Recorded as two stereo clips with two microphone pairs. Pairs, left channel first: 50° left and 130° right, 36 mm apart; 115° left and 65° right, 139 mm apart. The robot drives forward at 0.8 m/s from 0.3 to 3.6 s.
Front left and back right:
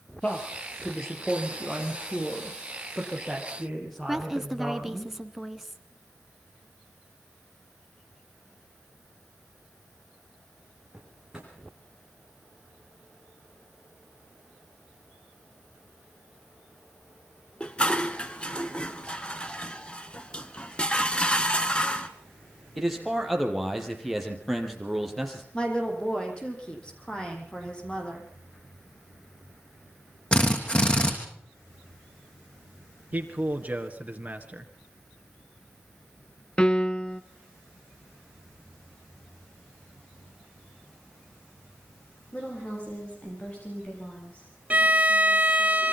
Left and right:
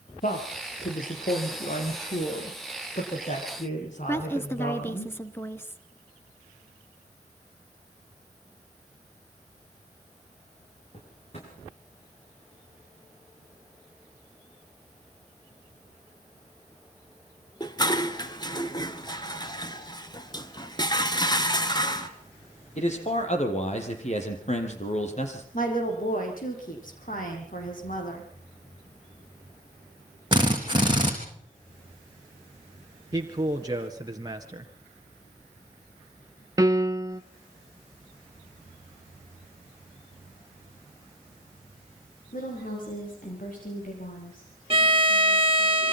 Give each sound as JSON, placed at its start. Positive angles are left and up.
{"t": 0.2, "sound": "a woman speaking", "azimuth_deg": 110, "distance_m": 4.0}
{"t": 4.1, "sound": "a woman speaking", "azimuth_deg": 155, "distance_m": 1.3}
{"t": 10.9, "sound": "a drawer", "azimuth_deg": 155, "distance_m": 7.5}
{"t": 17.6, "sound": "dishes clattering", "azimuth_deg": 90, "distance_m": 1.1}
{"t": 22.8, "sound": "a man speaking", "azimuth_deg": 145, "distance_m": 4.5}
{"t": 25.5, "sound": "a woman speaking", "azimuth_deg": 115, "distance_m": 6.0}
{"t": 30.3, "sound": "a drill", "azimuth_deg": -10, "distance_m": 3.0}
{"t": 33.1, "sound": "a man speaking", "azimuth_deg": -115, "distance_m": 1.7}
{"t": 36.6, "sound": "a piano", "azimuth_deg": -10, "distance_m": 0.6}
{"t": 42.3, "sound": "a woman speaking", "azimuth_deg": 110, "distance_m": 9.5}
{"t": 44.7, "sound": "a violin", "azimuth_deg": -100, "distance_m": 1.9}